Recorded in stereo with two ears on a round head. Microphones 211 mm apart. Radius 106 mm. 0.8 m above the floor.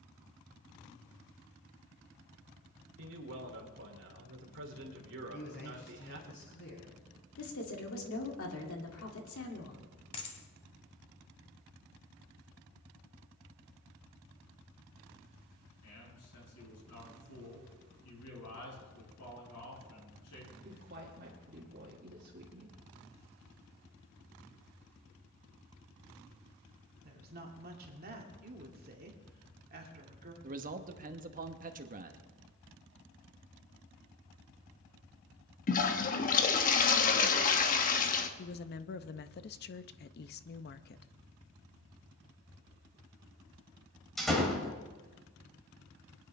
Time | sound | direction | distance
3.0 | a man speaking | 60° right (ahead or behind) | 2.5 m
5.3 | a man speaking | 60° left (ahead or behind) | 6 m
7.4 | a woman speaking | 65° left (ahead or behind) | 2.5 m
10.1 | a dropped coin | 25° left (ahead or behind) | 1.7 m
15.8 | a man speaking | 85° left | 7.5 m
20.6 | a woman speaking | 40° right (ahead or behind) | 1.6 m
27.0 | a woman speaking | 45° right (ahead or behind) | 2.5 m
30.4 | a man speaking | 40° right (ahead or behind) | 1.0 m
35.7 | a toilet flushing | 40° left (ahead or behind) | 1.0 m
38.4 | a woman speaking | 45° left (ahead or behind) | 0.6 m
44.2 | a door slam | centre (ahead or behind) | 2.5 m